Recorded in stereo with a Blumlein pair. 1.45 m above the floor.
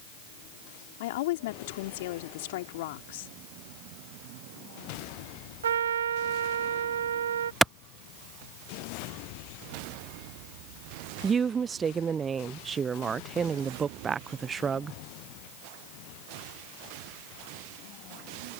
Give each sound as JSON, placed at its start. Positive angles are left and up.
{"t": 1.0, "sound": "a woman speaking", "azimuth_deg": 50}
{"t": 5.6, "sound": "a trumpet", "azimuth_deg": -65}
{"t": 7.6, "sound": "a clap", "azimuth_deg": -5}
{"t": 11.2, "sound": "a woman speaking", "azimuth_deg": -20}